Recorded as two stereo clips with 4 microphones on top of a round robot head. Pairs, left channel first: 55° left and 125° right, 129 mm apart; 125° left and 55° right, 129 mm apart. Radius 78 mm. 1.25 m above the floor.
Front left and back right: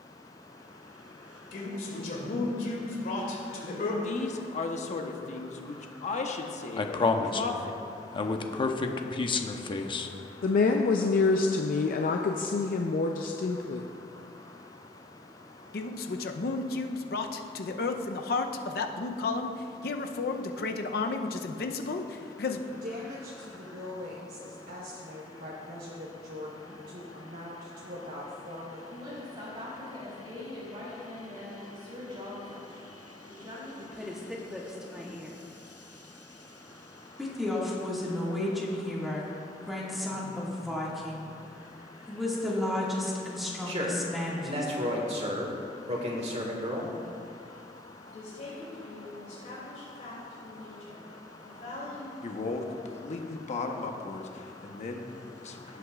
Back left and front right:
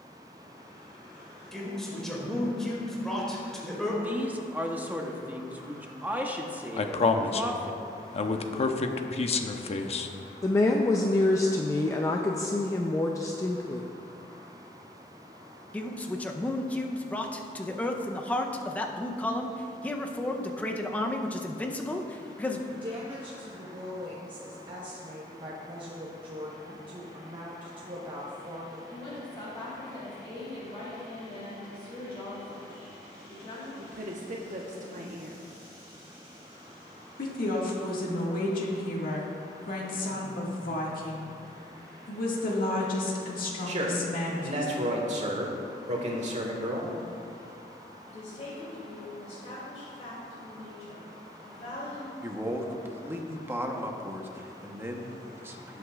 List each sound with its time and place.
1.5 s a man speaking: 40° left, 2.5 m
4.0 s a man speaking: 25° left, 1.0 m
6.8 s a man speaking: 100° left, 0.8 m
10.4 s a woman speaking: 60° left, 0.5 m
15.7 s a man speaking: 50° left, 0.7 m
22.7 s a woman speaking: 110° right, 1.1 m
28.9 s a woman speaking: straight behind, 3 m
33.8 s a woman speaking: 40° right, 1.0 m
37.2 s a woman speaking: 145° left, 2.0 m
43.7 s a man speaking: 85° right, 1.8 m
48.1 s a woman speaking: 90° left, 3 m
52.2 s a man speaking: 20° left, 1.0 m